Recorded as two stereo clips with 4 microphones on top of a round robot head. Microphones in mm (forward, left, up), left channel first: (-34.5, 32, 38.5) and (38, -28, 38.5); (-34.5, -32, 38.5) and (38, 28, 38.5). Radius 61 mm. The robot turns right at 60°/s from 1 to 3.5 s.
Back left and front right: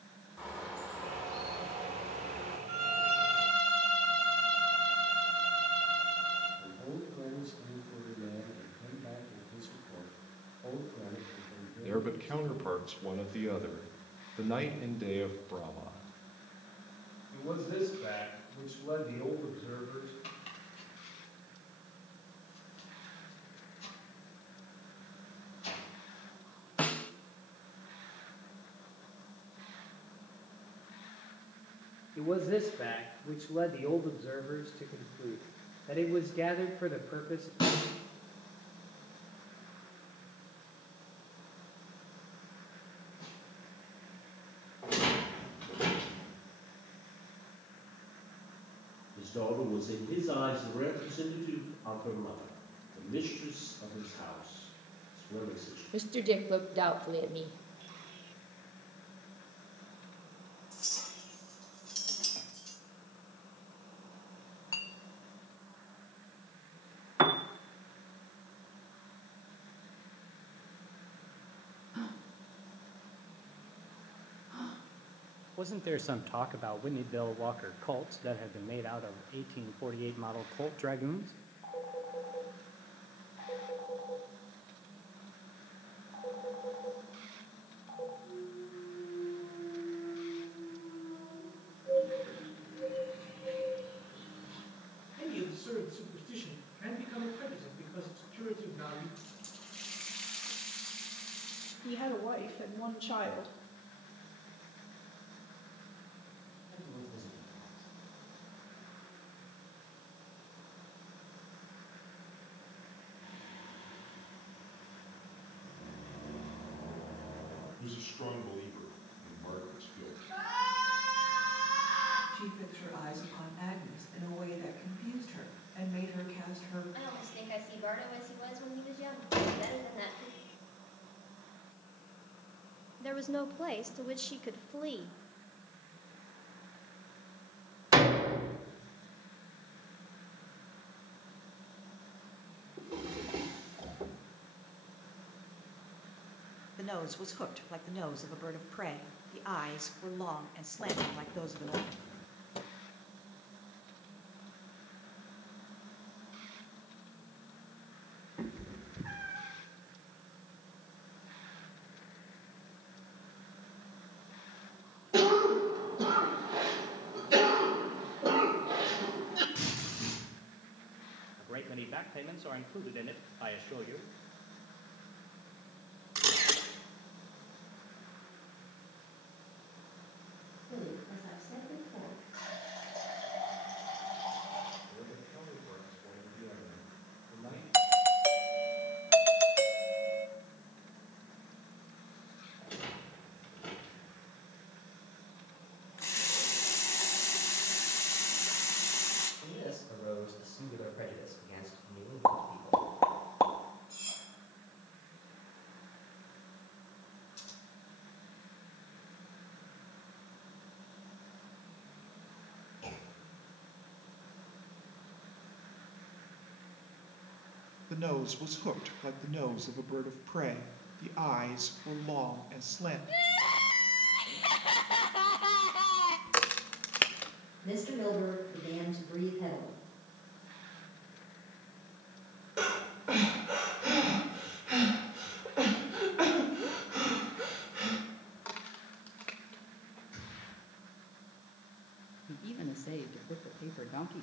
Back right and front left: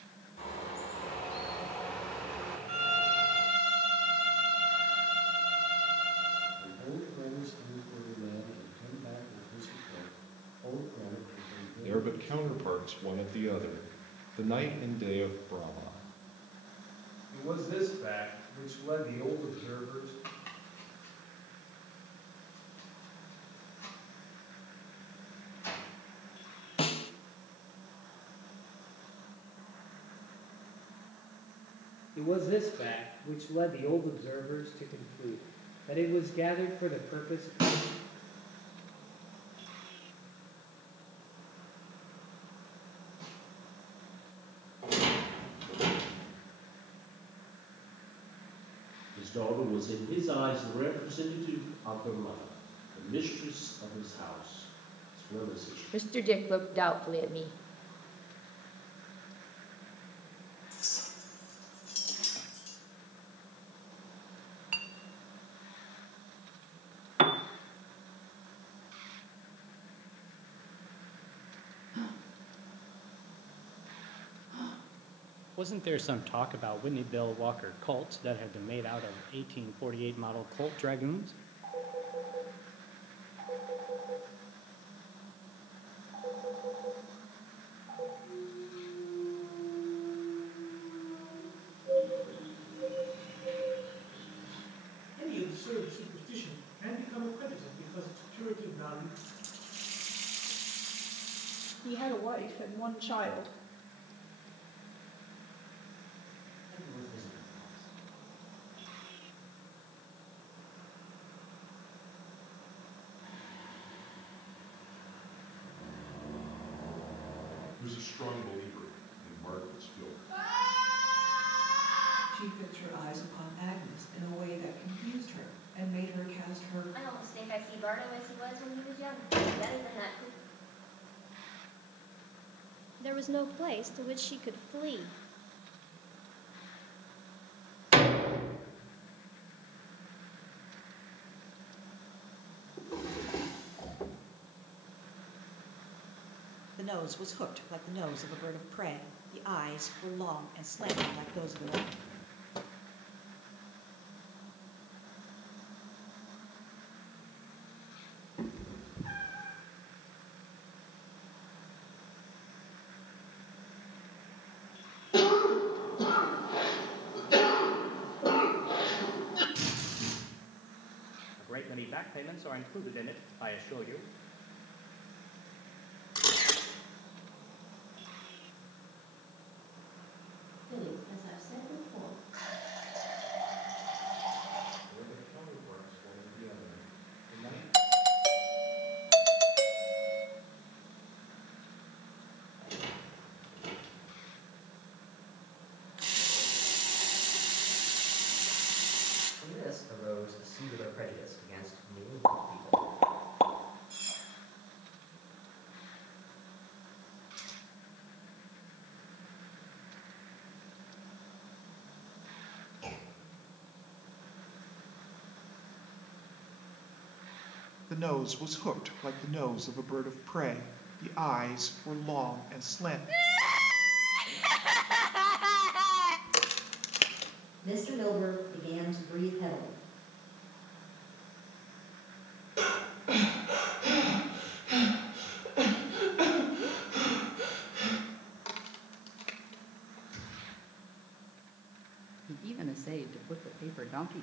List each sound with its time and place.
0.4 s a bird: 120° right, 3 m; by 2.6 s 25° right, 3 m
2.7 s a violin: 10° left, 4 m; by 6.5 s 60° left, 4 m
6.6 s a man speaking: 45° left, 8.5 m
11.8 s a man speaking: 45° left, 1.9 m
17.3 s a man speaking: 95° left, 7.5 m
20.2 s chopping: 155° left, 2 m
26.8 s a snare drum: 145° right, 0.6 m
32.2 s a man speaking: 155° right, 1.3 m
37.6 s a snare drum: 90° left, 5.5 m
43.2 s a snare drum: 90° left, 4 m
44.8 s a rattle: 65° left, 5.5 m
49.2 s a man speaking: 80° left, 3.5 m
55.9 s a woman speaking: 65° right, 1.2 m
60.7 s a clink: 135° right, 0.9 m
64.7 s a clink: 105° left, 0.5 m
67.2 s a piano: 20° left, 0.6 m
71.9 s a gasp: 45° left, 2 m
75.6 s a man speaking: 25° left, 0.7 m
81.6 s a phone ringing: 75° left, 3 m
88.2 s a clunk: 170° left, 3.5 m
91.9 s a bird: 40° left, 6 m
95.2 s a man speaking: 45° left, 9.5 m
99.2 s a running tap: 60° left, 1.1 m
101.8 s a woman speaking: 175° left, 2 m
106.7 s a man speaking: 80° left, 6 m
113.2 s singing: 170° left, 4 m
117.8 s a man speaking: 170° left, 4.5 m
120.3 s a shout: 65° left, 8.5 m
122.3 s a woman speaking: 65° left, 8 m
126.9 s a woman speaking: 150° left, 3.5 m
129.3 s a door slam: 165° right, 2 m
133.0 s a woman speaking: 55° left, 0.9 m
137.9 s a door slam: 15° left, 1.2 m
142.8 s a drawer: 85° right, 2.0 m
146.8 s a man speaking: 55° left, 1.4 m
150.8 s a rattle: 120° left, 0.5 m
152.6 s a microwave: 170° left, 0.7 m
158.4 s a cat meowing: 105° right, 1.4 m
165.1 s a cough: 95° right, 1.2 m
169.6 s a drill: 70° left, 8.5 m
171.4 s a man speaking: 85° right, 1.4 m
176.2 s a camera shutter: 95° right, 2.5 m
180.7 s a woman speaking: 80° left, 9.5 m
182.3 s a running tap: 95° left, 3.5 m
184.9 s a man speaking: 65° left, 6 m
187.7 s a doorbell: 20° left, 0.8 m
192.6 s a rattle: 65° left, 3 m
196.0 s a running tap: 80° left, 0.7 m
199.4 s a man speaking: 110° left, 4 m
202.2 s a pop: 160° right, 1.1 m
203.9 s cutlery clinking: 75° left, 9 m
207.4 s scissors: 125° left, 2.5 m
212.8 s a clunk: 125° left, 3 m
217.9 s a man speaking: 45° right, 1.2 m
223.1 s crying: 125° left, 0.6 m
226.3 s a crack: 145° right, 0.6 m
227.6 s a woman speaking: 75° left, 5.5 m
232.6 s breathing: 40° left, 4 m
238.4 s a crack: 150° right, 0.8 m
240.1 s a gunshot: 65° left, 9.5 m
242.3 s a man speaking: 120° left, 0.9 m